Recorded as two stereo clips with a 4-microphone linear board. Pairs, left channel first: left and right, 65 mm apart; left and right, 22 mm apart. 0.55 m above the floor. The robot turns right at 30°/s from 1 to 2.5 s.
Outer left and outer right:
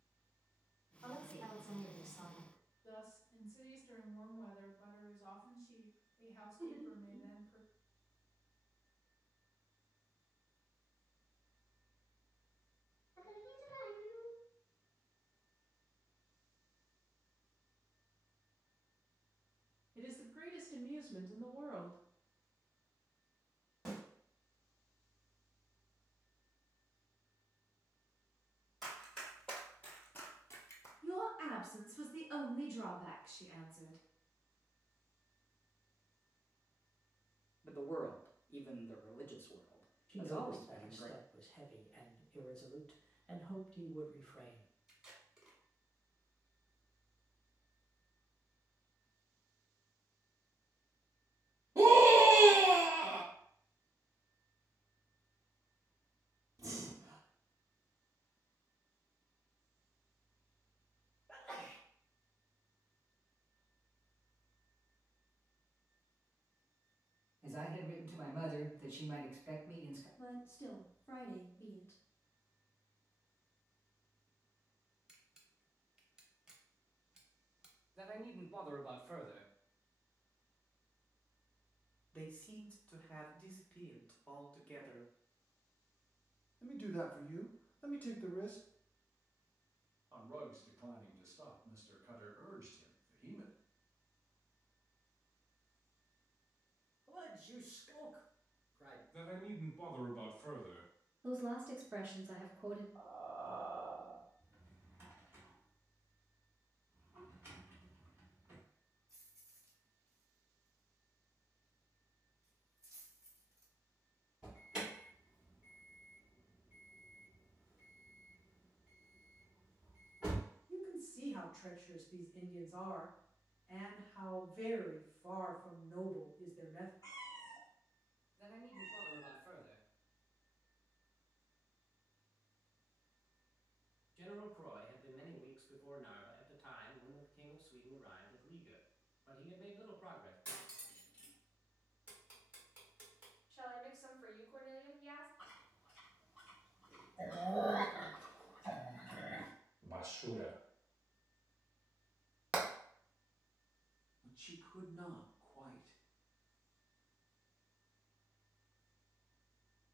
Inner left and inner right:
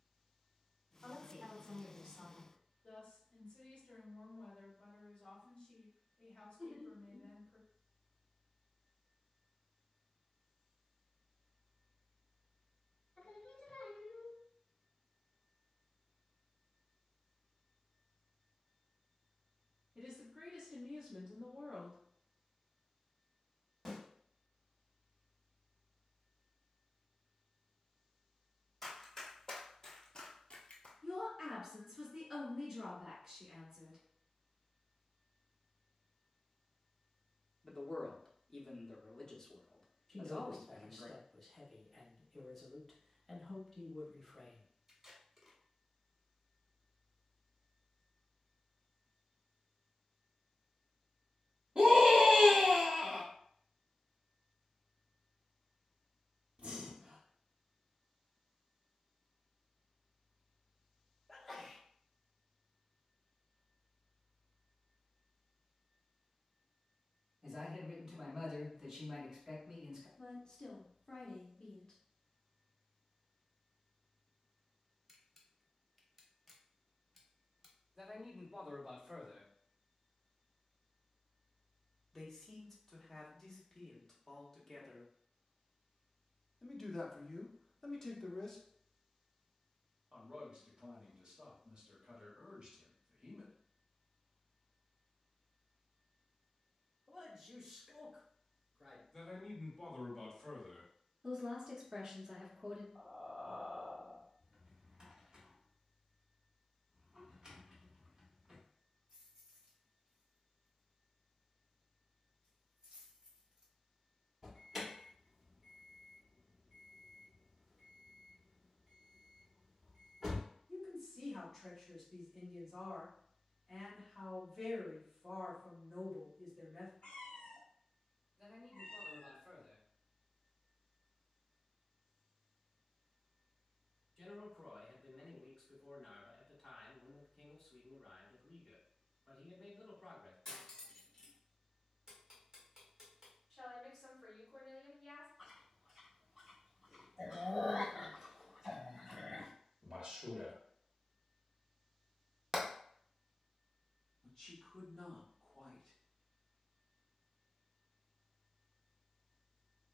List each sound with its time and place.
1.0 s a woman speaking: 100° right, 1.6 m; by 2.6 s 55° right, 1.6 m
2.8 s a woman speaking: 50° left (ahead or behind), 0.9 m
6.6 s laughter: 30° right (ahead or behind), 0.8 m
13.2 s singing: 60° left (ahead or behind), 0.8 m
19.9 s a woman speaking: 20° right (ahead or behind), 0.9 m
23.9 s a snare drum: centre (ahead or behind), 1.6 m
28.8 s running footsteps: centre (ahead or behind), 1.4 m; by 30.9 s 50° left (ahead or behind), 0.7 m
31.0 s a woman speaking: 5° right (ahead or behind), 1.3 m
37.6 s a man speaking: 30° left (ahead or behind), 0.7 m
40.1 s a man speaking: 10° left (ahead or behind), 0.8 m
44.9 s tape being pulled: 10° right (ahead or behind), 1.0 m
51.8 s a scream: 50° right (ahead or behind), 1.4 m
56.6 s breathing: 55° right (ahead or behind), 0.6 m
61.3 s a sneeze: 15° left (ahead or behind), 0.8 m
67.4 s a man speaking: 30° right (ahead or behind), 1.3 m
70.2 s a woman speaking: 40° left (ahead or behind), 1.1 m
75.1 s a camera shutter: 10° right (ahead or behind), 0.6 m
78.0 s a man speaking: 5° right (ahead or behind), 1.2 m
82.1 s a man speaking: 20° left (ahead or behind), 0.9 m
86.6 s a man speaking: 20° left (ahead or behind), 0.7 m
90.1 s a man speaking: 45° right (ahead or behind), 1.2 m
97.1 s a man speaking: 10° right (ahead or behind), 1.3 m
99.1 s a man speaking: 15° left (ahead or behind), 1.1 m
101.2 s a woman speaking: 25° right (ahead or behind), 0.7 m
103.0 s breathing: 35° right (ahead or behind), 1.3 m
104.4 s a drawer: 35° right (ahead or behind), 1.1 m
109.1 s keys jangling: 50° right (ahead or behind), 1.4 m
114.4 s an alarm: 10° right (ahead or behind), 1.8 m
120.7 s a woman speaking: 5° left (ahead or behind), 1.5 m
127.0 s a cat meowing: 75° left (ahead or behind), 0.8 m
128.4 s a man speaking: 35° right (ahead or behind), 1.5 m
134.2 s a man speaking: 15° left (ahead or behind), 1.3 m
140.4 s cutlery clinking: 20° left (ahead or behind), 0.9 m
142.1 s ticking: 25° right (ahead or behind), 1.2 m
143.5 s a woman speaking: 5° left (ahead or behind), 1.7 m
145.4 s chewing: 20° right (ahead or behind), 1.6 m
149.8 s a man speaking: 45° right (ahead or behind), 1.0 m
152.5 s hammering: 20° right (ahead or behind), 0.7 m
154.2 s a woman speaking: 5° left (ahead or behind), 1.2 m